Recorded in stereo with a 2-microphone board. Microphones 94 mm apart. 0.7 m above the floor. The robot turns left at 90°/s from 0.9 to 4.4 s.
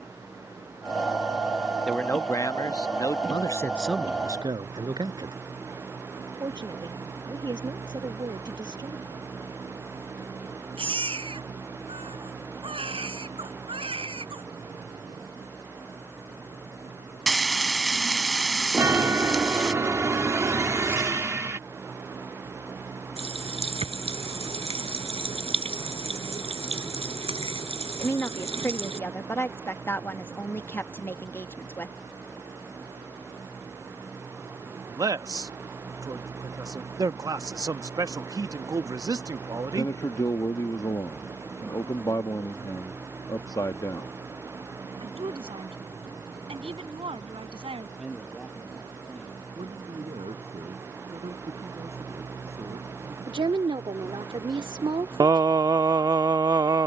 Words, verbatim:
There were no brammers, no... Mother said someone must go and look after them. Fortunately, he has not said a word to disturb. It may not be as pretty as the other, but I expect that one is only kept to make engagements with. Unless, according to Professor, their class has some special heat and cold resisting quality. Senator Dilworthy was alone, an open Bible in his hand, upside down. The two desires, and even more do I desire. And the black A German nobleman offered me a small... Uh...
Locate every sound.
1.9 s a man speaking: 170° left; by 3.2 s 50° left
3.3 s a man speaking: 50° left; by 5.4 s 45° right
6.4 s a woman speaking: 50° right (ahead or behind)
10.8 s a baby crying: 65° right (ahead or behind)
17.3 s frying: centre (ahead or behind)
18.7 s a chime: 30° right (ahead or behind)
23.2 s a running tap: 85° right
28.0 s a woman speaking: 25° left (ahead or behind)
34.9 s a man speaking: 40° right (ahead or behind)
39.8 s a man speaking: 40° left (ahead or behind)
45.0 s a woman speaking: 70° right (ahead or behind)
48.0 s a man speaking: 5° left (ahead or behind)
49.5 s a man speaking: 80° right
53.3 s a woman speaking: 60° right (ahead or behind)
55.2 s singing: 40° right (ahead or behind)